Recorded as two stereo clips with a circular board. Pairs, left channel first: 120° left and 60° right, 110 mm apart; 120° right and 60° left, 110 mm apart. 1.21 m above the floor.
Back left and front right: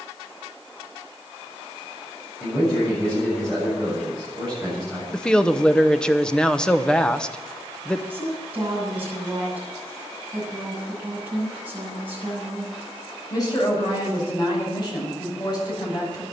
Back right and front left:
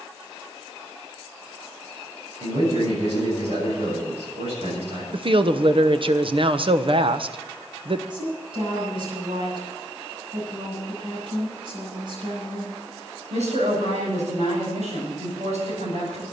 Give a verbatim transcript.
And which have you visited these other buildings or spent his time? The field of literature is now so vast that Sit down, Mister Walt. Replied the captain somewhat sternly. Mister O'Brien is denied admission and forced to conduct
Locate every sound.
2.4 s a man speaking: 30° left, 8 m
5.1 s a woman speaking: 40° left, 0.9 m
8.1 s a woman speaking: 15° left, 9 m
13.3 s a woman speaking: 70° left, 8 m